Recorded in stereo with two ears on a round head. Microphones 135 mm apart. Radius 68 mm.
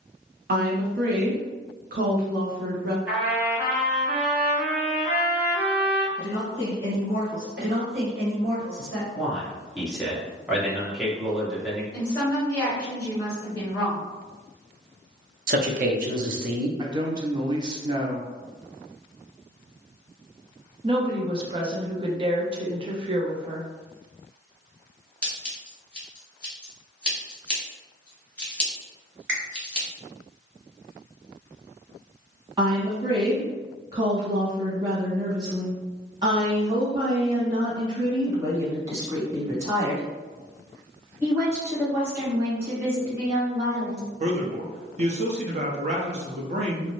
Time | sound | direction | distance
0.5 | a woman speaking | 65° right (ahead or behind) | 0.8 m
3.1 | a trumpet | 10° right (ahead or behind) | 2.0 m
6.2 | a woman speaking | 40° left (ahead or behind) | 1.4 m
7.6 | a woman speaking | 70° right (ahead or behind) | 1.0 m
9.2 | a man speaking | 5° right (ahead or behind) | 1.0 m
11.9 | a woman speaking | 25° left (ahead or behind) | 1.2 m
15.5 | a man speaking | 55° right (ahead or behind) | 0.5 m
16.8 | a man speaking | 30° right (ahead or behind) | 0.5 m
20.8 | a woman speaking | 35° right (ahead or behind) | 0.6 m
25.2 | scissors | 10° left (ahead or behind) | 1.0 m
29.3 | a finger snap | 80° right | 1.2 m
32.6 | a woman speaking | 25° right (ahead or behind) | 1.3 m
38.3 | a woman speaking | 20° right (ahead or behind) | 1.0 m
41.2 | a woman speaking | 20° right (ahead or behind) | 1.1 m
44.2 | a man speaking | 45° right (ahead or behind) | 0.6 m